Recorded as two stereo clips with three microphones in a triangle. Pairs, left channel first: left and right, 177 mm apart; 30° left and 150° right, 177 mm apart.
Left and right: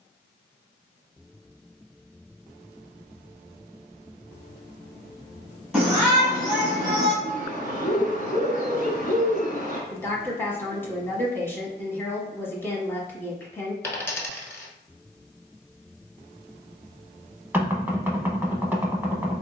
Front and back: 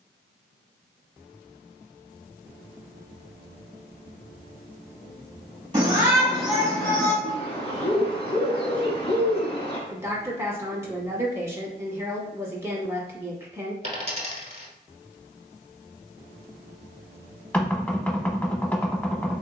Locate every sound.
5.7 s a shout: 175° left, 1.8 m; by 7.1 s 95° left, 2 m
7.2 s a bird: 75° left, 0.9 m
9.9 s a woman speaking: 155° left, 1.1 m
13.8 s a dropped coin: 165° left, 1.1 m
17.5 s knocking: 35° right, 0.7 m